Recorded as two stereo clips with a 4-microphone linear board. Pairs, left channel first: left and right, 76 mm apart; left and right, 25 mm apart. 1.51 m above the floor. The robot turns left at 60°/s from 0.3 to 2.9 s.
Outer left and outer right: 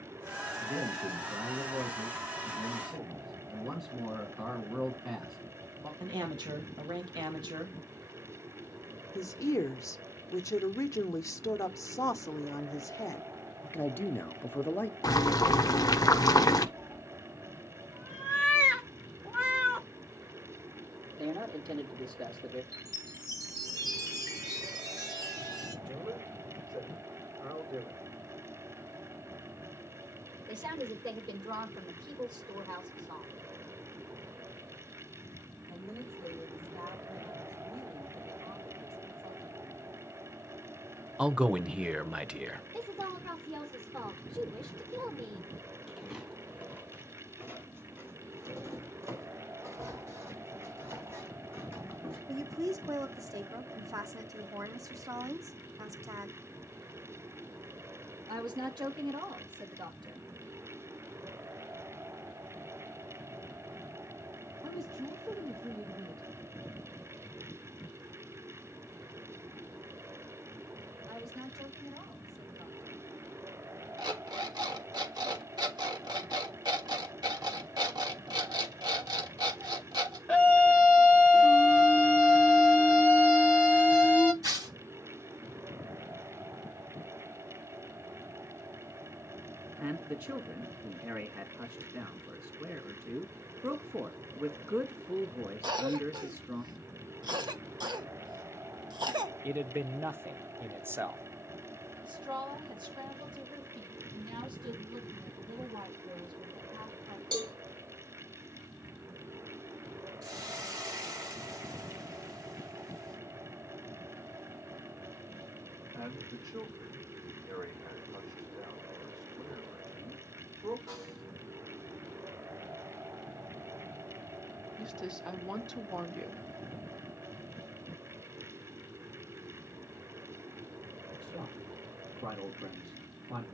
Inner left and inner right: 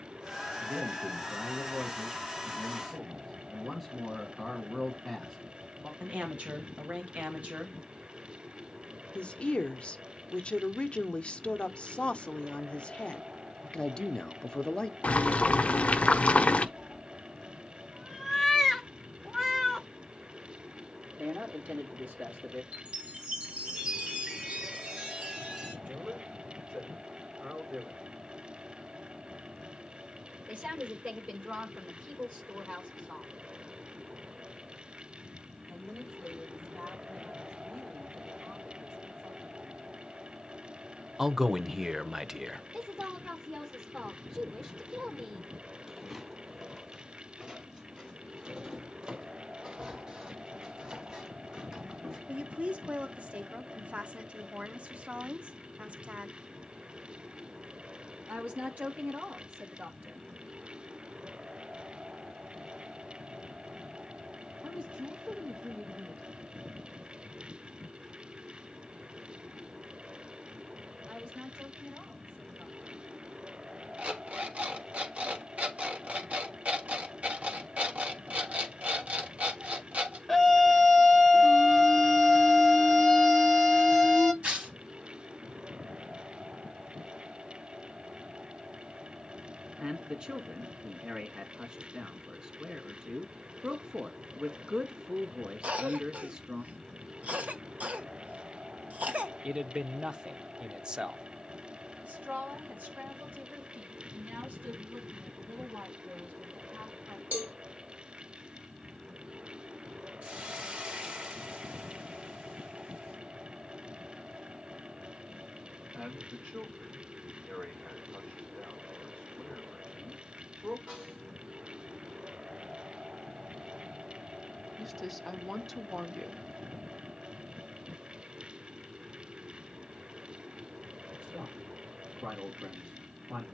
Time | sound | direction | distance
0.6 | a man speaking | 30° right | 1.5 m
6.0 | a man speaking | 70° right (ahead or behind) | 1.4 m
9.2 | a woman speaking | 40° left (ahead or behind) | 0.7 m
13.6 | a man speaking | 30° left (ahead or behind) | 0.6 m
15.0 | boiling | 50° left (ahead or behind) | 0.7 m
16.8 | a cat meowing | 15° right (ahead or behind) | 1.1 m
21.2 | a man speaking | 85° right | 3 m
22.7 | a chime | 60° right (ahead or behind) | 3 m
25.9 | a man speaking | 65° right (ahead or behind) | 6 m
30.5 | a woman speaking | 70° right (ahead or behind) | 6 m
35.7 | a woman speaking | 40° right (ahead or behind) | 5 m
41.2 | a man speaking | 15° right (ahead or behind) | 0.7 m
42.7 | a woman speaking | 45° right (ahead or behind) | 1.3 m
45.9 | footsteps | 10° right (ahead or behind) | 1.9 m
52.3 | a woman speaking | 50° right (ahead or behind) | 0.9 m
58.3 | a woman speaking | 85° right | 2.5 m
64.6 | a woman speaking | 50° right (ahead or behind) | 1.4 m
71.0 | a woman speaking | 50° right (ahead or behind) | 5 m
74.0 | an alarm clock | 65° right (ahead or behind) | 1.4 m
80.3 | a scream | 5° right (ahead or behind) | 0.7 m
84.4 | tearing paper | 55° right (ahead or behind) | 3.5 m
89.8 | a man speaking | 35° right (ahead or behind) | 2.5 m
95.6 | a cough | 70° right (ahead or behind) | 1.2 m
99.4 | a man speaking | 30° right (ahead or behind) | 0.6 m
102.0 | a woman speaking | 90° right | 1.7 m
107.3 | a cowbell | 80° right | 4 m
110.2 | a hiss | 60° right (ahead or behind) | 2 m
115.9 | a man speaking | 55° right (ahead or behind) | 5 m
120.9 | a snare drum | 55° right (ahead or behind) | 4.5 m
124.8 | a woman speaking | 10° right (ahead or behind) | 0.9 m
131.2 | a man speaking | 85° right | 2 m